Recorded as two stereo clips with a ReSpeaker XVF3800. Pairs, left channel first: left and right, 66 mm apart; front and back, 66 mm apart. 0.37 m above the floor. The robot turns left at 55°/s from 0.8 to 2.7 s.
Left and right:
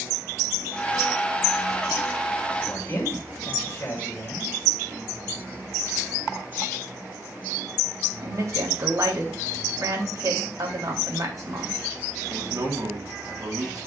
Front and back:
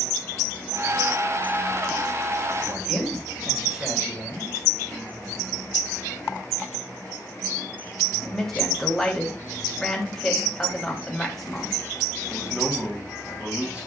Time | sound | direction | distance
2.6 | a man speaking | 130° left | 1.9 m
8.2 | a woman speaking | 85° right | 1.9 m
12.3 | a man speaking | 110° right | 3 m